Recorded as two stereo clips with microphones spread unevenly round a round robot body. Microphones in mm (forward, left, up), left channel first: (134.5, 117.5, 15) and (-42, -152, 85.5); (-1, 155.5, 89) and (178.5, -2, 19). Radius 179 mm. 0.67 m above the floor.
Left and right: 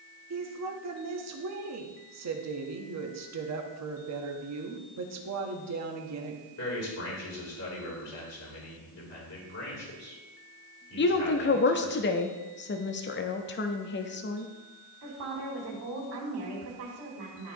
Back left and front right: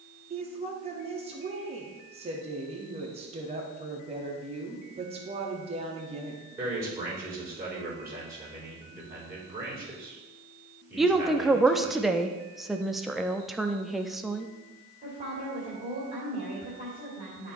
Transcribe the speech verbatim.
"He's looking this way," said Davy, who had stood up for a better view, but squatted down again. Various branches of study represent so many independent branches, "You each don't think her having its worse function." today?" said Mister Errol, turning hastily. Her father was an old unmarried professor of mathematics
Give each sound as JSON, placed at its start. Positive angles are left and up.
{"t": 0.3, "sound": "a woman speaking", "azimuth_deg": -85, "distance_m": 1.2}
{"t": 6.6, "sound": "a man speaking", "azimuth_deg": 30, "distance_m": 3.0}
{"t": 11.0, "sound": "a woman speaking", "azimuth_deg": 30, "distance_m": 0.7}
{"t": 15.0, "sound": "a woman speaking", "azimuth_deg": -105, "distance_m": 3.0}